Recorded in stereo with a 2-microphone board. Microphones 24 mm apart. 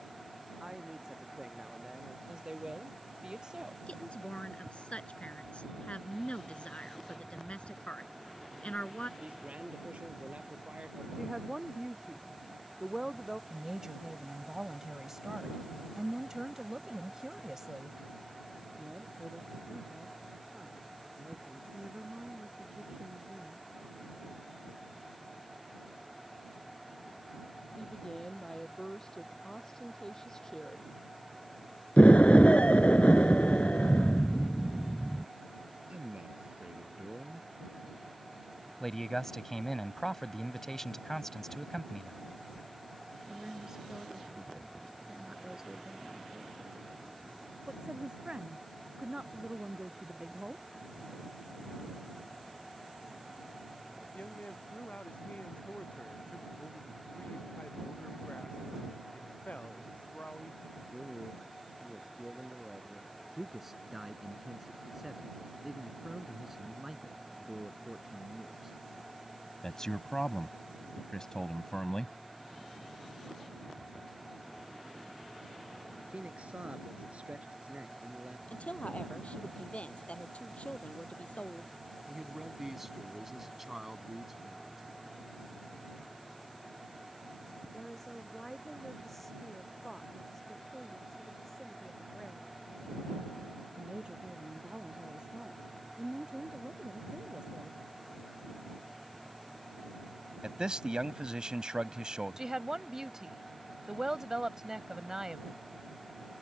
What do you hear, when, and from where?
0.6 s a man speaking: 20° right (ahead or behind)
2.3 s a woman speaking: 35° right (ahead or behind)
3.9 s a woman speaking: 60° left (ahead or behind)
9.2 s a man speaking: 70° right (ahead or behind)
11.1 s a woman speaking: 10° right (ahead or behind)
13.5 s a woman speaking: 25° right (ahead or behind)
18.8 s a man speaking: 40° right (ahead or behind)
21.7 s a woman speaking: 35° right (ahead or behind)
27.8 s a woman speaking: 25° left (ahead or behind)
32.0 s an explosion: 75° left (ahead or behind)
35.9 s a man speaking: 50° right (ahead or behind)
38.8 s a man speaking: 15° left (ahead or behind)
43.3 s a woman speaking: 25° right (ahead or behind)
47.7 s a woman speaking: 35° right (ahead or behind)
54.1 s a man speaking: 80° left
60.8 s a man speaking: 5° right (ahead or behind)
63.4 s a man speaking: 10° right (ahead or behind)
69.6 s a man speaking: 25° left (ahead or behind)
76.0 s a man speaking: 75° right (ahead or behind)
78.5 s a woman speaking: 65° left (ahead or behind)
82.1 s a man speaking: 15° right (ahead or behind)
87.7 s a woman speaking: 10° left (ahead or behind)
93.8 s a woman speaking: 40° right (ahead or behind)
100.4 s a man speaking: 40° right (ahead or behind)
102.4 s a woman speaking: 25° right (ahead or behind)